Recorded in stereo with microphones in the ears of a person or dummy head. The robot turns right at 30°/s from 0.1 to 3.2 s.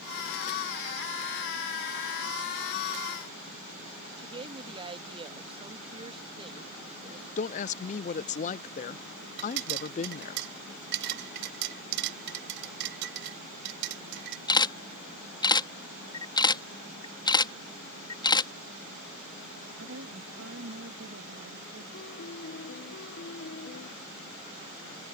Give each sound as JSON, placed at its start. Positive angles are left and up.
{"t": 4.2, "sound": "a woman speaking", "side_deg": -25}
{"t": 7.4, "sound": "a woman speaking", "side_deg": 35}
{"t": 9.4, "sound": "a pop", "side_deg": -65}
{"t": 14.5, "sound": "a camera shutter", "side_deg": 25}
{"t": 19.8, "sound": "a woman speaking", "side_deg": -65}
{"t": 21.9, "sound": "a piano", "side_deg": 55}